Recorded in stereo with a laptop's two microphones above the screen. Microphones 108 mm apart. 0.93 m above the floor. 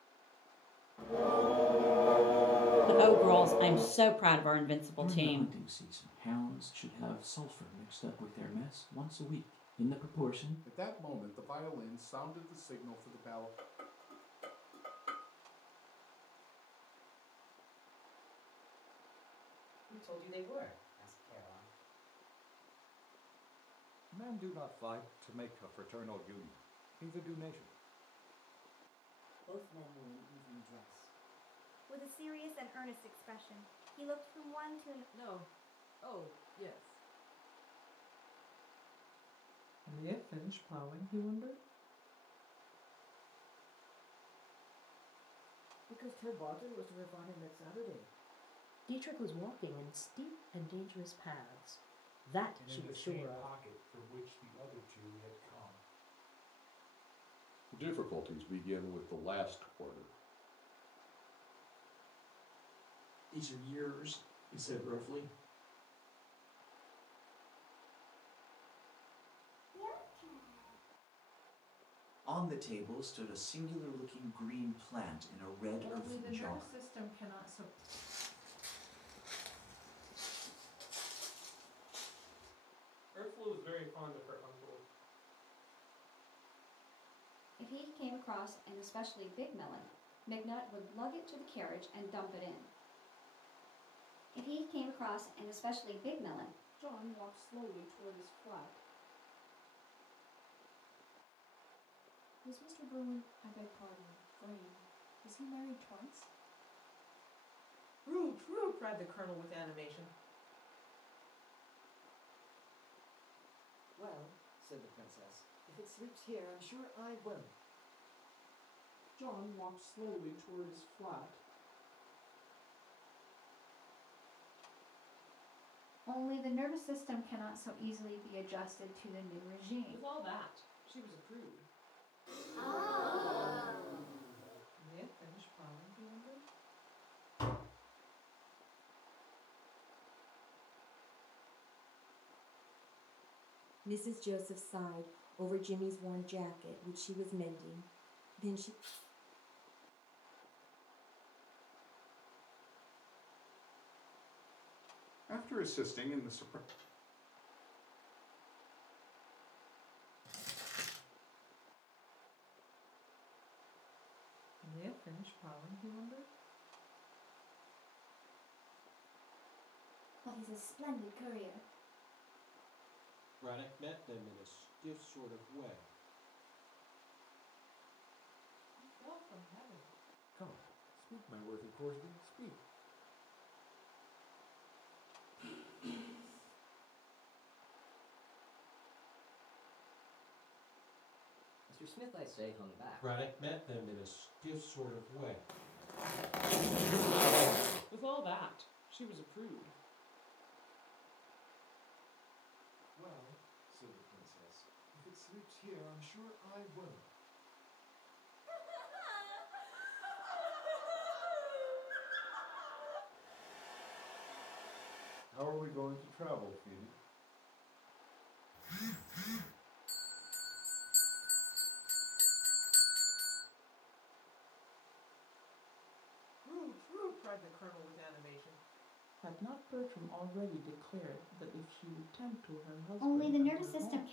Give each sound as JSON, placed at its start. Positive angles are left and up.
{"t": 1.0, "sound": "singing", "side_deg": 10, "distance_m": 0.9}
{"t": 2.9, "sound": "a woman speaking", "side_deg": 60, "distance_m": 0.6}
{"t": 5.0, "sound": "a man speaking", "side_deg": 50, "distance_m": 0.6}
{"t": 10.7, "sound": "a man speaking", "side_deg": 25, "distance_m": 0.7}
{"t": 13.6, "sound": "dishes clattering", "side_deg": -70, "distance_m": 2.0}
{"t": 19.9, "sound": "a man speaking", "side_deg": 35, "distance_m": 2.5}
{"t": 24.1, "sound": "a man speaking", "side_deg": -20, "distance_m": 0.5}
{"t": 29.5, "sound": "a man speaking", "side_deg": 65, "distance_m": 1.4}
{"t": 31.9, "sound": "a woman speaking", "side_deg": -10, "distance_m": 0.6}
{"t": 35.1, "sound": "a woman speaking", "side_deg": 40, "distance_m": 0.5}
{"t": 39.9, "sound": "a woman speaking", "side_deg": -35, "distance_m": 0.6}
{"t": 45.9, "sound": "a man speaking", "side_deg": 10, "distance_m": 0.6}
{"t": 48.9, "sound": "a woman speaking", "side_deg": 35, "distance_m": 0.6}
{"t": 52.6, "sound": "a man speaking", "side_deg": -20, "distance_m": 1.6}
{"t": 57.7, "sound": "a man speaking", "side_deg": 65, "distance_m": 0.8}
{"t": 63.3, "sound": "a woman speaking", "side_deg": 20, "distance_m": 1.8}
{"t": 69.7, "sound": "a child speaking", "side_deg": 65, "distance_m": 1.9}
{"t": 72.2, "sound": "a man speaking", "side_deg": 0, "distance_m": 1.2}
{"t": 75.8, "sound": "a woman speaking", "side_deg": -60, "distance_m": 1.8}
{"t": 77.8, "sound": "footsteps", "side_deg": -35, "distance_m": 1.2}
{"t": 83.1, "sound": "a man speaking", "side_deg": -45, "distance_m": 2.0}
{"t": 87.6, "sound": "a woman speaking", "side_deg": 40, "distance_m": 1.1}
{"t": 94.3, "sound": "a woman speaking", "side_deg": -50, "distance_m": 2.0}
{"t": 96.8, "sound": "a woman speaking", "side_deg": 75, "distance_m": 1.9}
{"t": 102.4, "sound": "a woman speaking", "side_deg": 55, "distance_m": 1.5}
{"t": 108.1, "sound": "a woman speaking", "side_deg": 0, "distance_m": 1.3}
{"t": 114.0, "sound": "a man speaking", "side_deg": -50, "distance_m": 1.3}
{"t": 119.2, "sound": "a woman speaking", "side_deg": 65, "distance_m": 1.4}
{"t": 126.1, "sound": "a woman speaking", "side_deg": -25, "distance_m": 1.3}
{"t": 129.9, "sound": "a woman speaking", "side_deg": 45, "distance_m": 1.1}
{"t": 132.3, "sound": "a gasp", "side_deg": 35, "distance_m": 2.5}
{"t": 134.8, "sound": "a woman speaking", "side_deg": -55, "distance_m": 2.0}
{"t": 137.4, "sound": "tapping", "side_deg": 30, "distance_m": 2.5}
{"t": 143.8, "sound": "a woman speaking", "side_deg": -65, "distance_m": 0.8}
{"t": 148.8, "sound": "tearing paper", "side_deg": 50, "distance_m": 2.0}
{"t": 155.3, "sound": "a man speaking", "side_deg": 20, "distance_m": 1.1}
{"t": 156.7, "sound": "a dropped coin", "side_deg": 40, "distance_m": 2.5}
{"t": 160.2, "sound": "crumpling", "side_deg": -25, "distance_m": 0.8}
{"t": 164.6, "sound": "a woman speaking", "side_deg": -15, "distance_m": 0.7}
{"t": 170.2, "sound": "a woman speaking", "side_deg": -60, "distance_m": 1.5}
{"t": 173.4, "sound": "a man speaking", "side_deg": -55, "distance_m": 1.4}
{"t": 178.8, "sound": "a woman speaking", "side_deg": -70, "distance_m": 2.0}
{"t": 180.3, "sound": "a man speaking", "side_deg": 40, "distance_m": 0.6}
{"t": 185.4, "sound": "throat clearing", "side_deg": 80, "distance_m": 2.5}
{"t": 191.7, "sound": "a man speaking", "side_deg": -40, "distance_m": 0.7}
{"t": 193.0, "sound": "a man speaking", "side_deg": 35, "distance_m": 2.5}
{"t": 195.5, "sound": "a zipper", "side_deg": 15, "distance_m": 0.5}
{"t": 197.9, "sound": "a woman speaking", "side_deg": 55, "distance_m": 0.8}
{"t": 203.0, "sound": "a man speaking", "side_deg": -70, "distance_m": 1.3}
{"t": 208.5, "sound": "laughter", "side_deg": -30, "distance_m": 0.7}
{"t": 213.1, "sound": "a hair dryer", "side_deg": -10, "distance_m": 1.1}
{"t": 215.3, "sound": "a man speaking", "side_deg": -40, "distance_m": 0.9}
{"t": 218.5, "sound": "a phone buzzing", "side_deg": 25, "distance_m": 0.9}
{"t": 219.9, "sound": "a bell", "side_deg": 60, "distance_m": 1.7}
{"t": 226.4, "sound": "a woman speaking", "side_deg": 35, "distance_m": 1.0}
{"t": 229.2, "sound": "a woman speaking", "side_deg": -35, "distance_m": 0.6}
{"t": 233.0, "sound": "a woman speaking", "side_deg": 60, "distance_m": 0.9}